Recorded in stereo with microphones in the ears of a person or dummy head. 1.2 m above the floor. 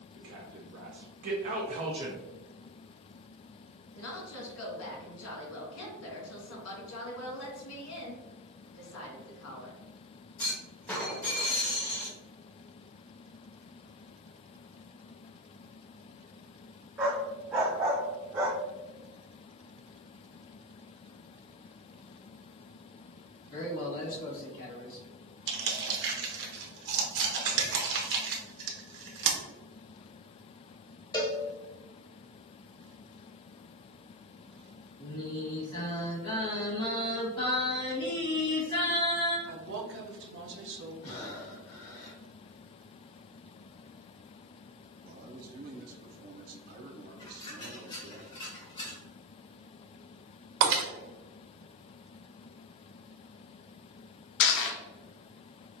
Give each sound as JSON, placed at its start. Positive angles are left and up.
{"t": 0.1, "sound": "a man speaking", "side_deg": -70, "distance_m": 1.6}
{"t": 4.0, "sound": "a woman speaking", "side_deg": 85, "distance_m": 1.9}
{"t": 10.4, "sound": "a clunk", "side_deg": 10, "distance_m": 1.5}
{"t": 17.0, "sound": "a dog barking", "side_deg": -10, "distance_m": 0.6}
{"t": 23.5, "sound": "a man speaking", "side_deg": 45, "distance_m": 1.6}
{"t": 25.5, "sound": "crushing", "side_deg": -55, "distance_m": 1.0}
{"t": 31.1, "sound": "a cowbell", "side_deg": 20, "distance_m": 0.6}
{"t": 35.0, "sound": "singing", "side_deg": 30, "distance_m": 1.9}
{"t": 39.5, "sound": "a woman speaking", "side_deg": -60, "distance_m": 0.8}
{"t": 41.0, "sound": "breathing", "side_deg": 80, "distance_m": 1.3}
{"t": 45.0, "sound": "a man speaking", "side_deg": -45, "distance_m": 0.7}
{"t": 47.2, "sound": "a dropped coin", "side_deg": 30, "distance_m": 1.7}
{"t": 50.6, "sound": "breaking glass", "side_deg": -65, "distance_m": 1.1}
{"t": 54.4, "sound": "crushing", "side_deg": 65, "distance_m": 0.6}